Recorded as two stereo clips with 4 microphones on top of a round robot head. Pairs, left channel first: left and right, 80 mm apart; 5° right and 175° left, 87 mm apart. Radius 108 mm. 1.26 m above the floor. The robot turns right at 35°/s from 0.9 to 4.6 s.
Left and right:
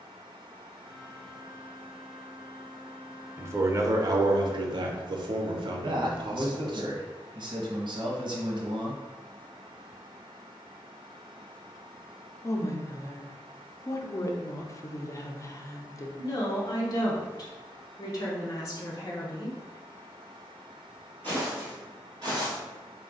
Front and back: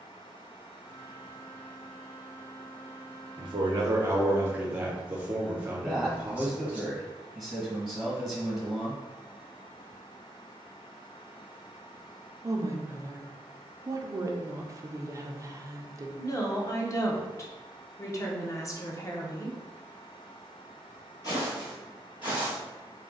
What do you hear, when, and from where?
3.4 s a man speaking: 150° right, 0.8 m; by 6.8 s 105° right, 0.8 m
5.8 s a man speaking: 95° right, 1.2 m
12.4 s a woman speaking: 135° left, 0.7 m
16.2 s a woman speaking: 50° left, 1.1 m
21.2 s footsteps: 20° left, 1.4 m; by 22.5 s 50° right, 1.4 m